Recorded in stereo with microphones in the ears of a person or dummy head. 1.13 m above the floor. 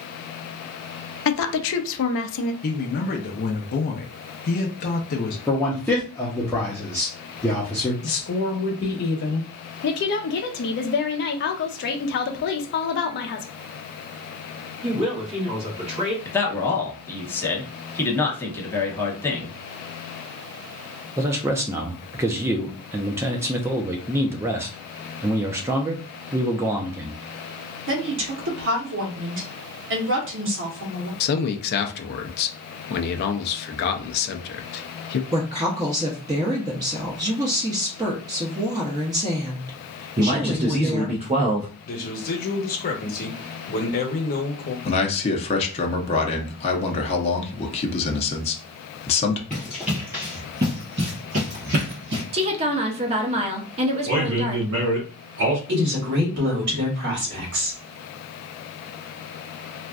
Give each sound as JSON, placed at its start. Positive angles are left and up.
{"t": 1.2, "sound": "a woman speaking", "side_deg": 65, "distance_m": 0.6}
{"t": 2.6, "sound": "a man speaking", "side_deg": 45, "distance_m": 0.6}
{"t": 5.5, "sound": "a man speaking", "side_deg": 5, "distance_m": 0.7}
{"t": 8.0, "sound": "a woman speaking", "side_deg": 45, "distance_m": 1.0}
{"t": 9.8, "sound": "a woman speaking", "side_deg": 50, "distance_m": 0.7}
{"t": 14.8, "sound": "a woman speaking", "side_deg": -35, "distance_m": 1.6}
{"t": 16.2, "sound": "a man speaking", "side_deg": 15, "distance_m": 1.0}
{"t": 21.2, "sound": "a man speaking", "side_deg": -15, "distance_m": 0.5}
{"t": 27.9, "sound": "a woman speaking", "side_deg": -60, "distance_m": 1.2}
{"t": 31.2, "sound": "a man speaking", "side_deg": 50, "distance_m": 0.5}
{"t": 35.3, "sound": "a woman speaking", "side_deg": -20, "distance_m": 0.7}
{"t": 40.2, "sound": "a man speaking", "side_deg": -30, "distance_m": 0.8}
{"t": 41.9, "sound": "a man speaking", "side_deg": 40, "distance_m": 0.9}
{"t": 44.9, "sound": "a man speaking", "side_deg": 25, "distance_m": 0.7}
{"t": 49.5, "sound": "running footsteps", "side_deg": 0, "distance_m": 1.4}
{"t": 52.3, "sound": "a woman speaking", "side_deg": -30, "distance_m": 0.7}
{"t": 54.0, "sound": "a man speaking", "side_deg": -65, "distance_m": 2.0}
{"t": 55.7, "sound": "a woman speaking", "side_deg": -60, "distance_m": 1.5}